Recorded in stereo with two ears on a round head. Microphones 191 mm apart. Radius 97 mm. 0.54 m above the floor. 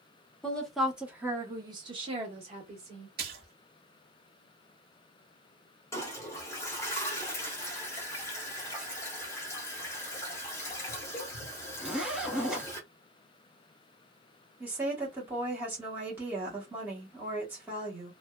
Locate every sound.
0.4 s a woman speaking: 5° left (ahead or behind), 0.8 m; by 3.1 s 30° right (ahead or behind), 1.1 m
3.2 s a splash: 45° right (ahead or behind), 0.9 m
5.9 s a toilet flushing: 15° left (ahead or behind), 0.8 m
11.8 s a zipper: 5° right (ahead or behind), 1.0 m
14.6 s a woman speaking: 10° right (ahead or behind), 1.3 m